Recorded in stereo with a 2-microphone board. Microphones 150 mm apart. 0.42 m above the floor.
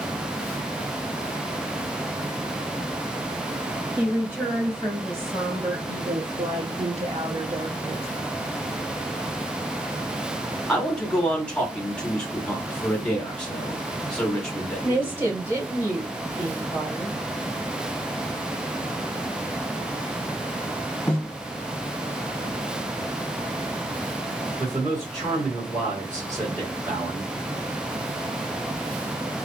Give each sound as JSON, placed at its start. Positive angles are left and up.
{"t": 4.0, "sound": "a woman speaking", "side_deg": -10, "distance_m": 2.5}
{"t": 10.7, "sound": "a man speaking", "side_deg": 5, "distance_m": 1.5}
{"t": 14.8, "sound": "a woman speaking", "side_deg": -15, "distance_m": 2.0}
{"t": 21.1, "sound": "a snare drum", "side_deg": 5, "distance_m": 1.2}
{"t": 24.6, "sound": "a man speaking", "side_deg": -30, "distance_m": 2.5}